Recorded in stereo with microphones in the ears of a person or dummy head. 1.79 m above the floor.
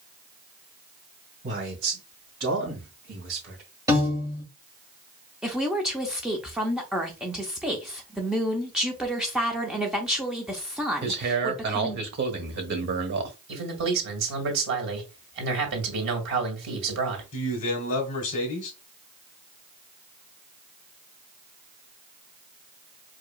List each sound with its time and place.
1.4 s a man speaking: 45° right (ahead or behind), 2.0 m; by 3.6 s 75° right (ahead or behind), 2.0 m
3.9 s a piano: 15° right (ahead or behind), 1.7 m
5.4 s a woman speaking: centre (ahead or behind), 0.7 m
11.0 s a man speaking: 55° right (ahead or behind), 1.0 m
13.5 s a man speaking: 70° right (ahead or behind), 2 m
17.3 s a man speaking: 45° left (ahead or behind), 1.6 m